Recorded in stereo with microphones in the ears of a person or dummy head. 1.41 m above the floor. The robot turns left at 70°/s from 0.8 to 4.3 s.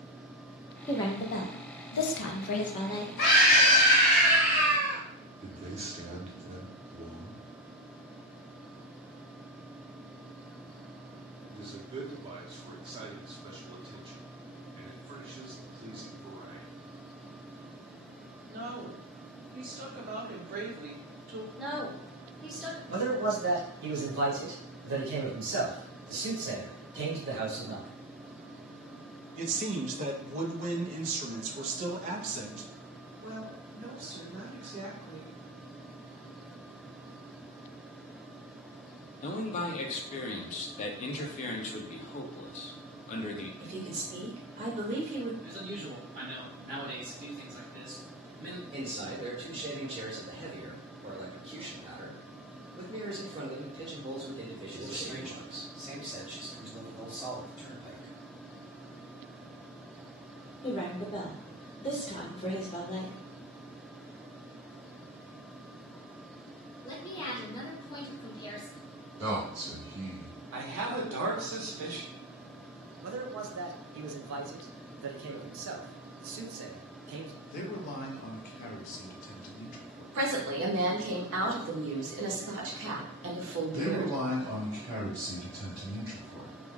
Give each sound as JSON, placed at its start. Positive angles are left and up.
{"t": 0.9, "sound": "a woman speaking", "azimuth_deg": 165, "distance_m": 0.5}
{"t": 3.2, "sound": "a scream", "azimuth_deg": 70, "distance_m": 1.2}
{"t": 5.4, "sound": "a man speaking", "side_deg": -35, "distance_m": 0.7}
{"t": 11.5, "sound": "a man speaking", "side_deg": -25, "distance_m": 0.6}
{"t": 18.5, "sound": "a woman speaking", "side_deg": -45, "distance_m": 0.7}
{"t": 21.6, "sound": "a woman speaking", "side_deg": 0, "distance_m": 0.7}
{"t": 22.9, "sound": "a man speaking", "side_deg": -65, "distance_m": 1.3}
{"t": 29.4, "sound": "a man speaking", "side_deg": -40, "distance_m": 0.6}
{"t": 33.2, "sound": "a woman speaking", "side_deg": -85, "distance_m": 1.2}
{"t": 39.2, "sound": "a man speaking", "side_deg": 40, "distance_m": 0.5}
{"t": 43.6, "sound": "a woman speaking", "side_deg": -40, "distance_m": 1.0}
{"t": 45.4, "sound": "a man speaking", "side_deg": -50, "distance_m": 1.0}
{"t": 48.7, "sound": "a man speaking", "side_deg": -30, "distance_m": 0.8}
{"t": 54.7, "sound": "a man speaking", "side_deg": -5, "distance_m": 1.3}
{"t": 60.6, "sound": "a woman speaking", "side_deg": 25, "distance_m": 0.6}
{"t": 66.8, "sound": "a woman speaking", "side_deg": 20, "distance_m": 0.8}
{"t": 69.2, "sound": "a man speaking", "side_deg": -75, "distance_m": 1.3}
{"t": 70.5, "sound": "a man speaking", "side_deg": -70, "distance_m": 1.0}
{"t": 73.0, "sound": "a man speaking", "side_deg": -70, "distance_m": 0.6}
{"t": 77.5, "sound": "a man speaking", "side_deg": 50, "distance_m": 0.7}
{"t": 80.2, "sound": "a woman speaking", "side_deg": -70, "distance_m": 0.8}
{"t": 83.7, "sound": "a man speaking", "side_deg": -15, "distance_m": 1.1}